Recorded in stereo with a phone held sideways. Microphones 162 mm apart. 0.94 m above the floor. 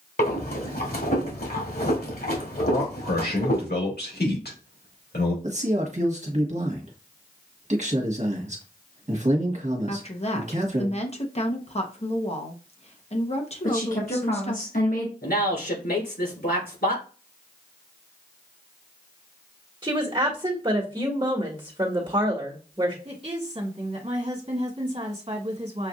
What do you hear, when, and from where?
0.2 s breathing: 70° left (ahead or behind), 1.9 m
2.7 s a man speaking: 85° left, 2.5 m
5.4 s a man speaking: 45° right (ahead or behind), 1.4 m
9.9 s a woman speaking: 40° left (ahead or behind), 1.0 m
13.6 s a woman speaking: 55° left (ahead or behind), 1.7 m
15.2 s a man speaking: 70° left (ahead or behind), 3.5 m
19.8 s a woman speaking: 25° right (ahead or behind), 1.5 m
23.1 s a woman speaking: 35° right (ahead or behind), 1.7 m